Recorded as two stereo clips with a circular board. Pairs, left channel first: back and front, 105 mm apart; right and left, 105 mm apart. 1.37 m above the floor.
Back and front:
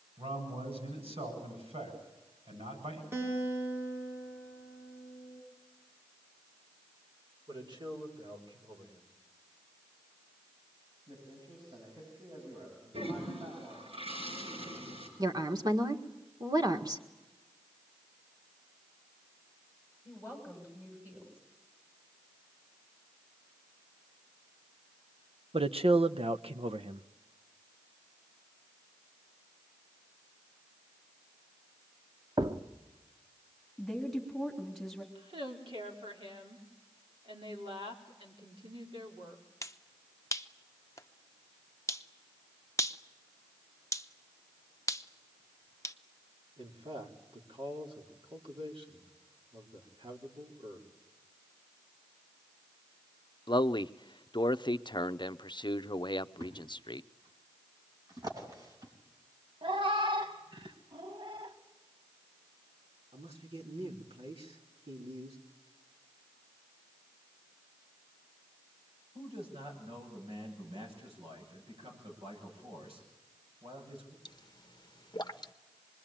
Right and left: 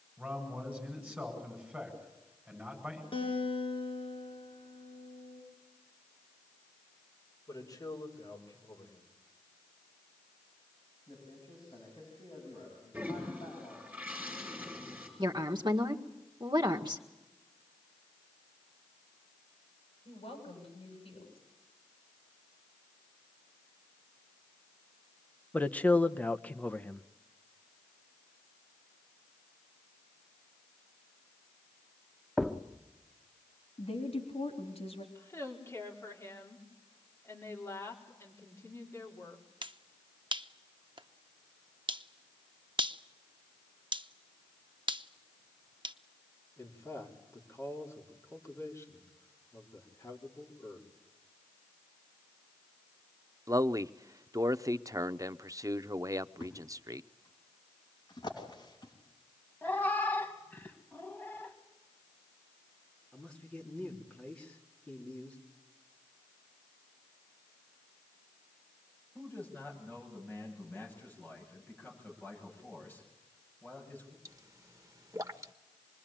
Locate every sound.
0.2 s a man speaking: 10° left, 9 m
3.1 s a guitar: 65° right, 6 m
7.5 s a man speaking: 40° right, 4.5 m
11.1 s a man speaking: 40° right, 8.5 m
12.9 s a toilet flushing: 15° left, 7.5 m
15.2 s a woman speaking: 45° left, 1.8 m
20.1 s a woman speaking: 75° right, 7.5 m
25.5 s a man speaking: 15° right, 0.9 m
32.4 s a thud: 5° right, 1.1 m
33.8 s a woman speaking: 90° right, 3 m
35.1 s a woman speaking: 25° right, 4.5 m
39.6 s a finger snap: 120° left, 0.8 m
46.6 s a man speaking: 30° right, 4 m
53.5 s a man speaking: 145° left, 0.6 m
56.4 s a thud: 50° right, 4.5 m
59.6 s a cat meowing: 20° right, 2 m
63.1 s a man speaking: 10° right, 3.5 m
69.2 s a man speaking: 20° right, 8.5 m
74.2 s a pop: 140° left, 0.8 m